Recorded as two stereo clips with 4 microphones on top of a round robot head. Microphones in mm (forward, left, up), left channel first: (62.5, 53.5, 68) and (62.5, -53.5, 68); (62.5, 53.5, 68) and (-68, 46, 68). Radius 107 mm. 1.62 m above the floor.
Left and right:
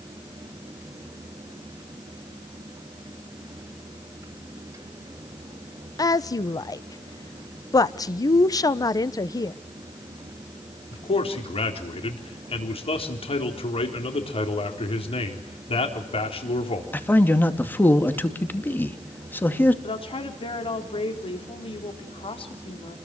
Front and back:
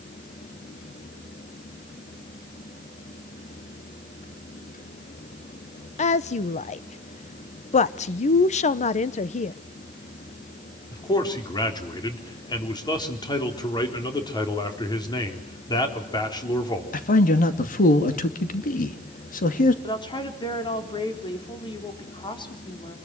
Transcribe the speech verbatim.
As you like, but you shall not enter here. Of course he graduated, and was thus entitled to write another title after his name, that of Bachelor of All. I find you're not the fool I took you to be. So here's... But I'll try to bear it all bravely, if only you won't be cross with me, Mark.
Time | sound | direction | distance
6.0 | a woman speaking | 35° left | 1.0 m
10.9 | a man speaking | 60° left | 4 m
16.9 | a man speaking | 20° left | 2.5 m
19.8 | a woman speaking | 55° left | 4 m